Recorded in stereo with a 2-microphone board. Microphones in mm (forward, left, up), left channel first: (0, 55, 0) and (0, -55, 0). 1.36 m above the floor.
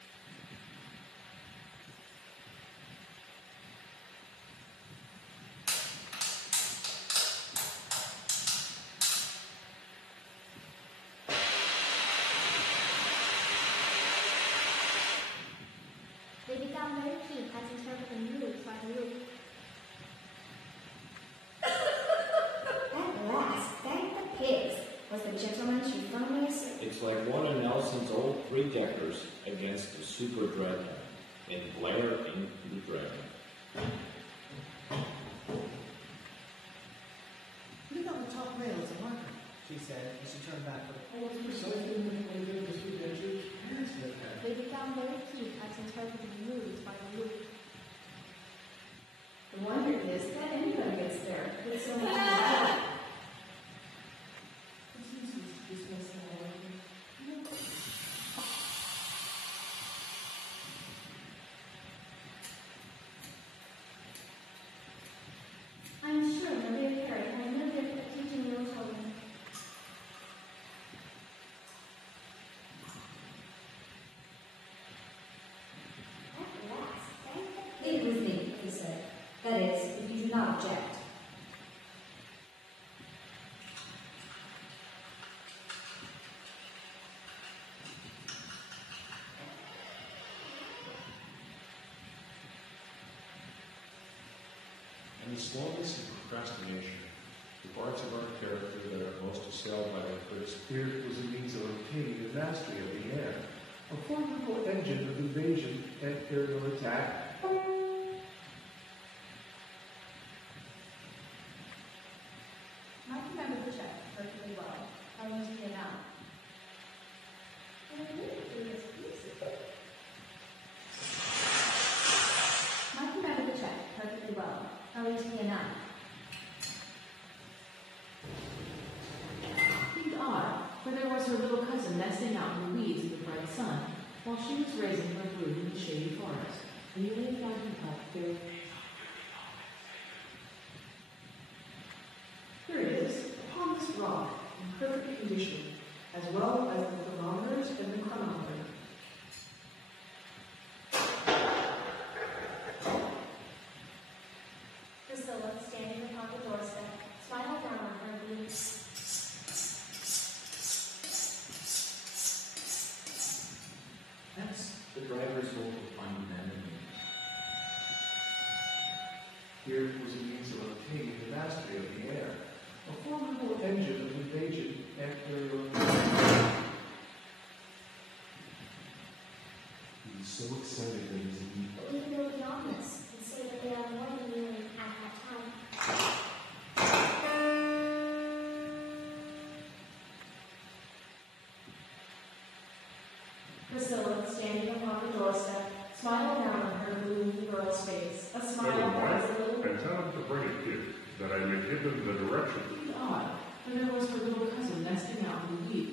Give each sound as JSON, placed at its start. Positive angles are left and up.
{"t": 5.7, "sound": "a pop", "side_deg": 5, "distance_m": 1.7}
{"t": 11.3, "sound": "a hiss", "side_deg": -20, "distance_m": 0.9}
{"t": 16.5, "sound": "a woman speaking", "side_deg": 10, "distance_m": 0.8}
{"t": 21.6, "sound": "a giggle", "side_deg": -20, "distance_m": 0.6}
{"t": 22.9, "sound": "a woman speaking", "side_deg": -45, "distance_m": 0.8}
{"t": 26.8, "sound": "a man speaking", "side_deg": -70, "distance_m": 0.6}
{"t": 33.7, "sound": "a thud", "side_deg": 40, "distance_m": 1.1}
{"t": 37.9, "sound": "a man speaking", "side_deg": -25, "distance_m": 0.7}
{"t": 41.1, "sound": "a man speaking", "side_deg": 80, "distance_m": 1.8}
{"t": 44.4, "sound": "a woman speaking", "side_deg": -35, "distance_m": 0.6}
{"t": 49.5, "sound": "a woman speaking", "side_deg": 85, "distance_m": 1.8}
{"t": 51.7, "sound": "a gasp", "side_deg": -30, "distance_m": 0.7}
{"t": 54.9, "sound": "a woman speaking", "side_deg": 80, "distance_m": 1.8}
{"t": 57.5, "sound": "a hiss", "side_deg": -35, "distance_m": 0.5}
{"t": 62.4, "sound": "scissors", "side_deg": -15, "distance_m": 0.7}
{"t": 66.0, "sound": "a woman speaking", "side_deg": 85, "distance_m": 1.4}
{"t": 69.5, "sound": "chewing", "side_deg": 0, "distance_m": 1.5}
{"t": 76.3, "sound": "a woman speaking", "side_deg": 50, "distance_m": 1.7}
{"t": 77.8, "sound": "a woman speaking", "side_deg": 50, "distance_m": 1.7}
{"t": 83.6, "sound": "keys jangling", "side_deg": 20, "distance_m": 0.9}
{"t": 89.4, "sound": "a squeak", "side_deg": 55, "distance_m": 1.8}
{"t": 95.2, "sound": "a man speaking", "side_deg": 65, "distance_m": 0.7}
{"t": 100.7, "sound": "a man speaking", "side_deg": -30, "distance_m": 0.7}
{"t": 107.4, "sound": "a piano", "side_deg": 70, "distance_m": 2.0}
{"t": 113.1, "sound": "a woman speaking", "side_deg": 10, "distance_m": 1.3}
{"t": 117.9, "sound": "a woman speaking", "side_deg": 55, "distance_m": 1.1}
{"t": 119.4, "sound": "crumpling", "side_deg": 40, "distance_m": 1.1}
{"t": 122.9, "sound": "a woman speaking", "side_deg": -30, "distance_m": 1.6}
{"t": 126.3, "sound": "a gunshot", "side_deg": -20, "distance_m": 0.9}
{"t": 128.2, "sound": "a microwave", "side_deg": -35, "distance_m": 0.8}
{"t": 129.9, "sound": "a woman speaking", "side_deg": 15, "distance_m": 1.0}
{"t": 136.9, "sound": "a woman speaking", "side_deg": -65, "distance_m": 0.6}
{"t": 138.4, "sound": "whispering", "side_deg": 55, "distance_m": 1.9}
{"t": 142.7, "sound": "a woman speaking", "side_deg": 75, "distance_m": 1.4}
{"t": 149.0, "sound": "a gunshot", "side_deg": 65, "distance_m": 1.9}
{"t": 151.3, "sound": "a dropped coin", "side_deg": -15, "distance_m": 1.4}
{"t": 152.8, "sound": "a door slam", "side_deg": 65, "distance_m": 1.4}
{"t": 155.1, "sound": "a woman speaking", "side_deg": 25, "distance_m": 1.4}
{"t": 158.5, "sound": "cutlery clinking", "side_deg": 0, "distance_m": 0.8}
{"t": 164.3, "sound": "a man speaking", "side_deg": 55, "distance_m": 1.7}
{"t": 166.9, "sound": "a violin", "side_deg": 60, "distance_m": 1.8}
{"t": 169.7, "sound": "a man speaking", "side_deg": 60, "distance_m": 1.4}
{"t": 175.7, "sound": "a rattle", "side_deg": -30, "distance_m": 0.6}
{"t": 180.0, "sound": "a man speaking", "side_deg": 5, "distance_m": 0.5}
{"t": 181.8, "sound": "a woman speaking", "side_deg": 45, "distance_m": 1.7}
{"t": 185.7, "sound": "a crack", "side_deg": -45, "distance_m": 1.0}
{"t": 187.2, "sound": "a guitar", "side_deg": 30, "distance_m": 1.1}
{"t": 193.7, "sound": "a woman speaking", "side_deg": 50, "distance_m": 0.9}
{"t": 198.6, "sound": "a man speaking", "side_deg": -35, "distance_m": 0.9}
{"t": 202.7, "sound": "a woman speaking", "side_deg": 45, "distance_m": 1.4}